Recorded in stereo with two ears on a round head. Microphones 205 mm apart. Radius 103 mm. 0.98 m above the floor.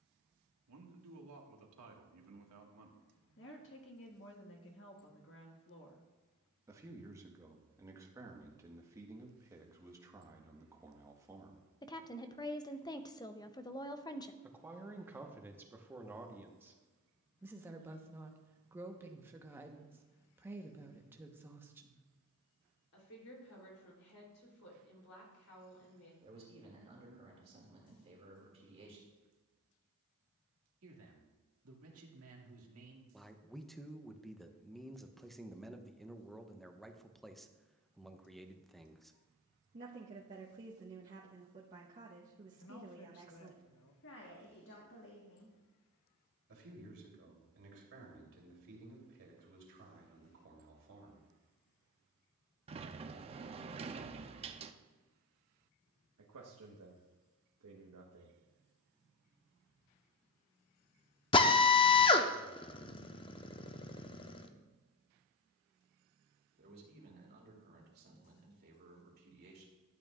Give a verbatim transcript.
One can do a lot with a title, even without money. They're taking in more than they can help on the ground floor. A few years ago, an experiment in the feeding of pigs was tried on the Cornell farm. The captain had praised and thanked Sylvia for the loyal friendship. Acquiring confidence before an audience. Missus Arbuthnot, groping for guidance, prayed about it to exhaustion. A figure covered from head to foot in black cowl and mitten. There was even an undercurrent of sentiment in favor of repudiation. Hear them, the wretched man whose name... Why, we too would be the means of placing the men of the inner world in their rightful place among created things. Nothing could have better pleased the new inhabitant of Woodbine Cottage, who was speedily on excellent... Try it if you don't believe me. A few years ago, an experiment in the feeding of pigs was tried on the Cornell farm. I questioned them. They knew nothing. There was even an undercurrent of sentiment in favor of repudiation.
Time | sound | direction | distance
0.7 | a man speaking | 80° right | 1.6 m
3.4 | a woman speaking | 55° left (ahead or behind) | 1.5 m
6.7 | a man speaking | 15° right (ahead or behind) | 1.2 m
11.8 | a woman speaking | 20° left (ahead or behind) | 0.6 m
14.4 | a man speaking | 10° right (ahead or behind) | 0.9 m
17.4 | a woman speaking | 10° right (ahead or behind) | 1.0 m
22.9 | a woman speaking | 75° left (ahead or behind) | 3 m
26.2 | a man speaking | 25° right (ahead or behind) | 2.0 m
30.8 | a man speaking | 65° right (ahead or behind) | 2 m
33.1 | a man speaking | centre (ahead or behind) | 0.6 m
39.7 | a woman speaking | 35° right (ahead or behind) | 1.0 m
42.6 | a man speaking | 70° left (ahead or behind) | 1.1 m
44.0 | a woman speaking | 60° left (ahead or behind) | 1.4 m
46.5 | a man speaking | 55° right (ahead or behind) | 3 m
52.7 | a sliding door | 25° right (ahead or behind) | 0.5 m
56.2 | a man speaking | 75° right (ahead or behind) | 1.2 m
61.3 | a drill | 20° left (ahead or behind) | 0.5 m
66.6 | a man speaking | 45° right (ahead or behind) | 2.5 m